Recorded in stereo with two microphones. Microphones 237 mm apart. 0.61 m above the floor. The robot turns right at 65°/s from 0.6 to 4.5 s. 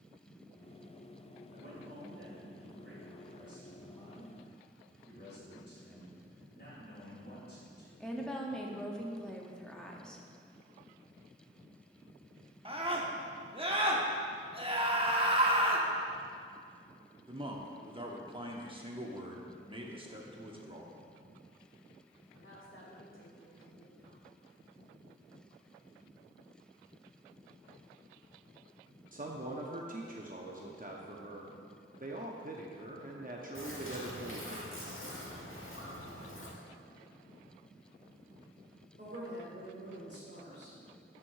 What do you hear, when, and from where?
1.5 s a man speaking: 150° right, 2.5 m; by 7.9 s 45° left, 2.5 m
8.0 s a woman speaking: 5° left (ahead or behind), 0.9 m
12.7 s a scream: 25° right (ahead or behind), 1.1 m
17.3 s a man speaking: 20° right (ahead or behind), 1.0 m
22.3 s a woman speaking: 55° left (ahead or behind), 1.8 m
29.1 s a man speaking: 35° right (ahead or behind), 0.7 m
33.5 s a bird: 60° left (ahead or behind), 1.5 m
39.0 s a woman speaking: 45° right (ahead or behind), 2 m